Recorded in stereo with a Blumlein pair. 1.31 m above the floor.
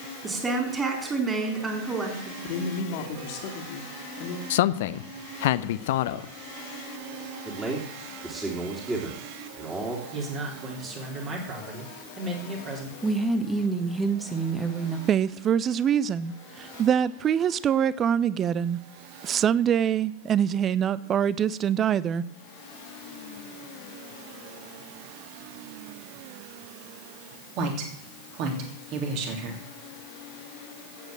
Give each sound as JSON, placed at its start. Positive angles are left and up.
{"t": 0.2, "sound": "a woman speaking", "azimuth_deg": -15, "distance_m": 4.0}
{"t": 2.4, "sound": "a woman speaking", "azimuth_deg": 45, "distance_m": 2.0}
{"t": 4.5, "sound": "a man speaking", "azimuth_deg": 55, "distance_m": 0.7}
{"t": 7.5, "sound": "a man speaking", "azimuth_deg": -10, "distance_m": 3.0}
{"t": 10.1, "sound": "a man speaking", "azimuth_deg": -35, "distance_m": 3.5}
{"t": 13.0, "sound": "a woman speaking", "azimuth_deg": -5, "distance_m": 1.5}
{"t": 15.1, "sound": "a woman speaking", "azimuth_deg": -25, "distance_m": 0.6}
{"t": 27.6, "sound": "a woman speaking", "azimuth_deg": -40, "distance_m": 3.0}